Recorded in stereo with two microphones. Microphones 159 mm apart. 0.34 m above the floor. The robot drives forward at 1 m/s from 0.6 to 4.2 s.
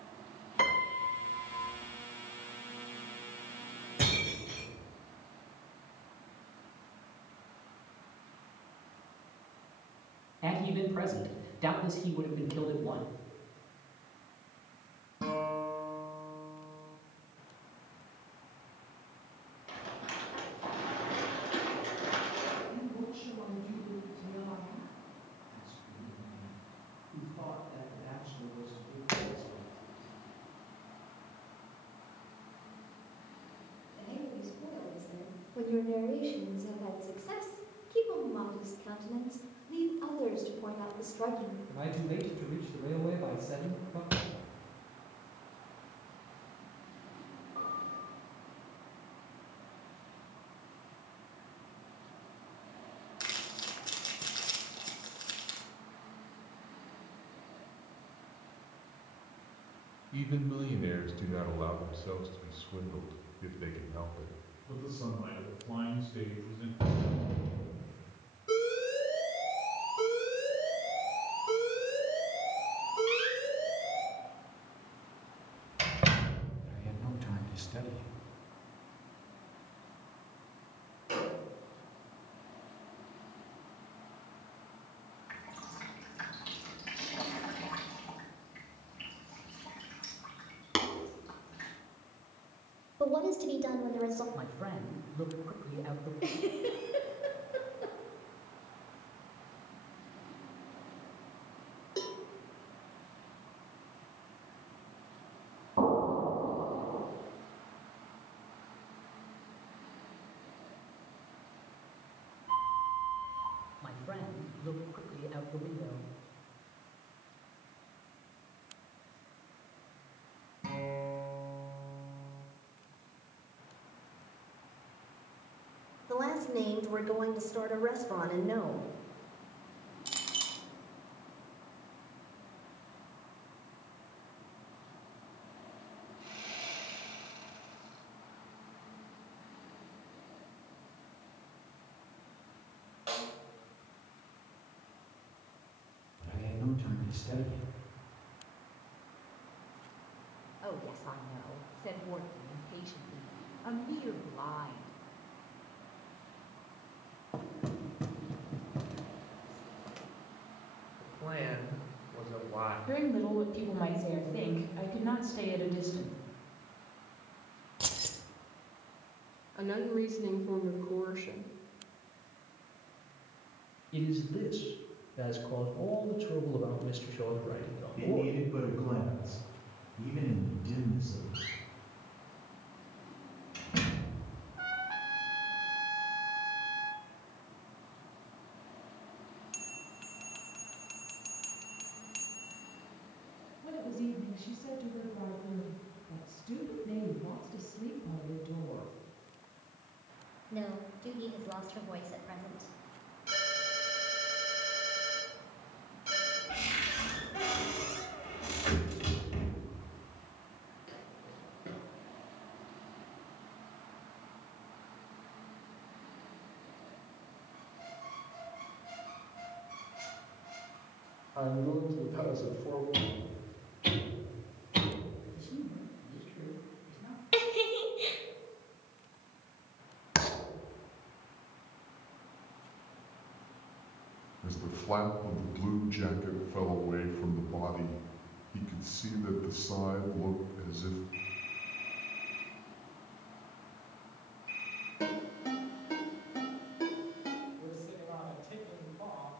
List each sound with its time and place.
0.6 s a piano: 70° left (ahead or behind), 1.8 m; by 1.7 s 50° left (ahead or behind), 2 m
4.0 s breaking glass: 85° right, 5 m
10.4 s a man speaking: 25° right (ahead or behind), 2 m
15.2 s a guitar: 25° right (ahead or behind), 2 m
19.7 s a rattle: 50° right (ahead or behind), 3.5 m
22.7 s a woman speaking: 60° right (ahead or behind), 3.5 m
29.1 s breaking glass: 15° left (ahead or behind), 1.5 m
34.0 s a woman speaking: 30° left (ahead or behind), 4 m
35.5 s a woman speaking: 25° left (ahead or behind), 1.4 m
41.7 s a man speaking: 35° right (ahead or behind), 1.6 m
44.1 s crumpling: 10° right (ahead or behind), 0.9 m
47.5 s a piano: 45° right (ahead or behind), 4.5 m
53.2 s crumpling: 25° left (ahead or behind), 1.3 m
60.1 s a man speaking: 30° right (ahead or behind), 1.0 m
64.7 s a man speaking: 25° right (ahead or behind), 2.5 m
66.8 s an explosion: 40° right (ahead or behind), 2 m
68.5 s an alarm: 25° left (ahead or behind), 1.7 m
73.1 s a door slam: 45° right (ahead or behind), 1.2 m
76.6 s a man speaking: centre (ahead or behind), 1.8 m
81.1 s a gunshot: 65° right (ahead or behind), 4 m
85.3 s dripping: 10° left (ahead or behind), 3.5 m
90.8 s tapping: centre (ahead or behind), 1.7 m
93.0 s a woman speaking: 40° right (ahead or behind), 1.3 m
94.3 s a man speaking: 15° right (ahead or behind), 1.3 m
96.2 s a giggle: 60° left (ahead or behind), 1.4 m
102.0 s a cowbell: 25° left (ahead or behind), 0.8 m
105.8 s an explosion: 65° right (ahead or behind), 3.5 m
112.5 s a flute: 75° right (ahead or behind), 4 m
113.8 s a man speaking: 5° left (ahead or behind), 1.6 m
120.6 s a guitar: 60° right (ahead or behind), 1.6 m
126.1 s a woman speaking: 20° right (ahead or behind), 1.0 m
130.1 s a clink: 35° right (ahead or behind), 0.8 m
136.2 s sawing: 30° right (ahead or behind), 1.3 m
143.1 s a snare drum: 40° right (ahead or behind), 1.4 m
146.2 s a man speaking: 30° left (ahead or behind), 2 m
150.6 s a woman speaking: 20° left (ahead or behind), 0.8 m
157.3 s knocking: 5° right (ahead or behind), 0.8 m
161.0 s a man speaking: 25° right (ahead or behind), 1.3 m
162.9 s a woman speaking: 15° left (ahead or behind), 2.5 m
167.8 s keys jangling: 35° right (ahead or behind), 0.7 m
169.6 s a woman speaking: 20° right (ahead or behind), 1.0 m
173.9 s a man speaking: 35° left (ahead or behind), 1.2 m
178.0 s a man speaking: 15° right (ahead or behind), 3 m
181.3 s a door slam: 30° left (ahead or behind), 3 m
184.6 s a trumpet: 30° right (ahead or behind), 0.6 m
189.5 s a bell: centre (ahead or behind), 1.0 m
193.6 s a woman speaking: 60° left (ahead or behind), 2.5 m
200.5 s a woman speaking: 10° right (ahead or behind), 1.0 m
203.3 s a ringtone: 65° right (ahead or behind), 4.5 m
206.5 s a cupboard door: 45° left (ahead or behind), 2.0 m
210.9 s footsteps: 75° right (ahead or behind), 3.5 m
217.5 s a squeak: 65° right (ahead or behind), 1.7 m
221.3 s a man speaking: 25° right (ahead or behind), 1.6 m
222.9 s a whoosh: 60° right (ahead or behind), 2 m
225.3 s a man speaking: 65° right (ahead or behind), 4.5 m
227.3 s a giggle: 40° left (ahead or behind), 0.9 m
230.2 s writing: 75° left (ahead or behind), 1.0 m
234.4 s a man speaking: 15° left (ahead or behind), 1.3 m
241.1 s a phone ringing: 25° right (ahead or behind), 2.5 m
245.0 s a ringtone: 20° left (ahead or behind), 3.5 m
247.6 s a man speaking: 50° right (ahead or behind), 2.5 m